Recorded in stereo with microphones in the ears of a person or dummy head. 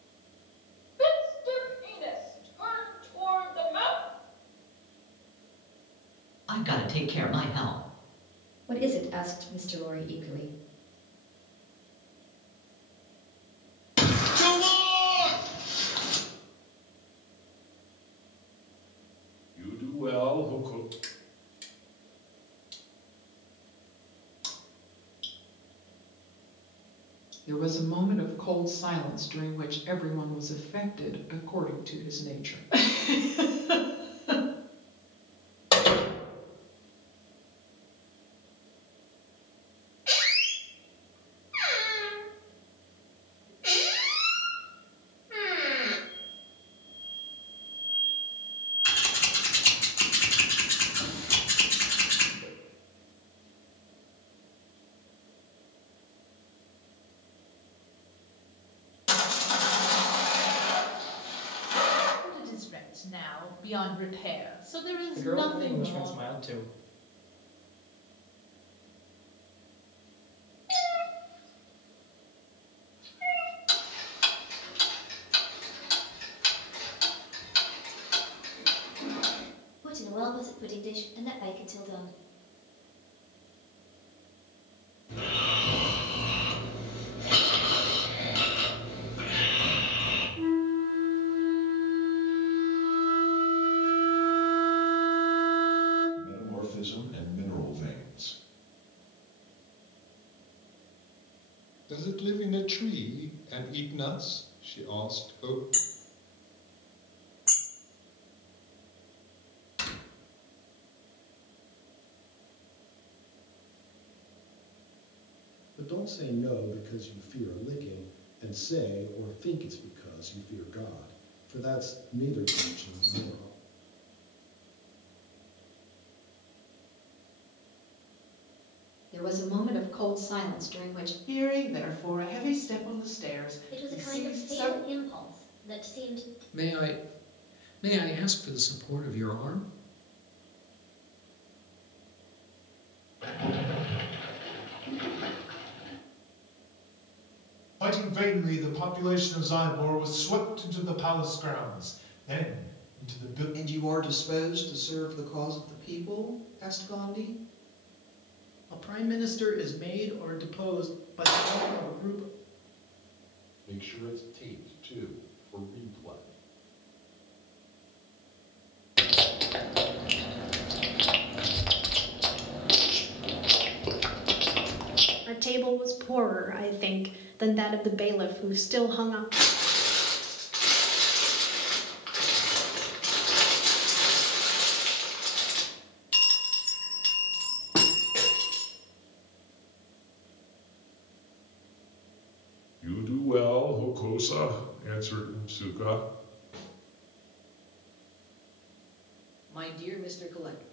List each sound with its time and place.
1.0 s a shout: 45° left (ahead or behind), 1.2 m; by 4.0 s 40° left (ahead or behind), 1.7 m
6.5 s a man speaking: 30° left (ahead or behind), 1.9 m
8.7 s a woman speaking: 15° right (ahead or behind), 1.3 m
14.0 s a shout: 45° left (ahead or behind), 1.0 m
19.6 s a man speaking: 35° left (ahead or behind), 1.2 m
20.9 s crushing: 10° right (ahead or behind), 1.7 m
27.5 s a woman speaking: 55° left (ahead or behind), 1.0 m
32.7 s a giggle: 25° left (ahead or behind), 0.9 m
35.7 s a door slam: 25° left (ahead or behind), 1.8 m
40.1 s a squeak: 15° left (ahead or behind), 1.3 m
46.1 s an explosion: 20° left (ahead or behind), 1.0 m
48.9 s scissors: 15° left (ahead or behind), 0.9 m
52.4 s a whoosh: 25° right (ahead or behind), 0.8 m
59.1 s sawing: 35° left (ahead or behind), 0.9 m
62.2 s a woman speaking: 25° left (ahead or behind), 0.8 m
65.2 s a man speaking: centre (ahead or behind), 1.5 m
70.7 s a cat meowing: 5° left (ahead or behind), 1.1 m
73.7 s ticking: 55° left (ahead or behind), 1.1 m
79.8 s a woman speaking: 75° left (ahead or behind), 0.7 m
85.1 s snoring: 50° left (ahead or behind), 1.1 m
90.4 s a flute: 20° right (ahead or behind), 1.6 m
96.2 s a man speaking: 45° left (ahead or behind), 1.7 m
101.9 s a man speaking: 30° left (ahead or behind), 0.7 m
105.7 s hammering: centre (ahead or behind), 0.6 m
109.8 s snoring: 35° left (ahead or behind), 1.6 m
115.8 s a man speaking: 75° left (ahead or behind), 0.9 m
122.5 s keys jangling: 25° right (ahead or behind), 0.7 m
129.1 s a woman speaking: 25° left (ahead or behind), 1.1 m
131.3 s a woman speaking: 20° left (ahead or behind), 1.0 m
133.7 s a woman speaking: 5° left (ahead or behind), 1.0 m
136.5 s a man speaking: 65° left (ahead or behind), 0.5 m
143.2 s a splash: 70° left (ahead or behind), 1.2 m
147.8 s a man speaking: 25° left (ahead or behind), 1.9 m
153.5 s a woman speaking: 20° left (ahead or behind), 1.7 m
158.7 s a man speaking: 55° left (ahead or behind), 0.7 m
161.2 s a gunshot: 40° right (ahead or behind), 0.7 m
163.7 s a man speaking: 20° left (ahead or behind), 1.6 m
169.0 s chewing: centre (ahead or behind), 0.6 m
175.3 s a woman speaking: 15° right (ahead or behind), 0.5 m
179.3 s crumpling: 5° left (ahead or behind), 0.8 m
186.1 s a bell: 10° left (ahead or behind), 0.8 m
192.8 s a man speaking: 70° left (ahead or behind), 0.7 m
196.5 s a snare drum: 5° right (ahead or behind), 1.5 m
199.5 s a man speaking: 10° left (ahead or behind), 0.8 m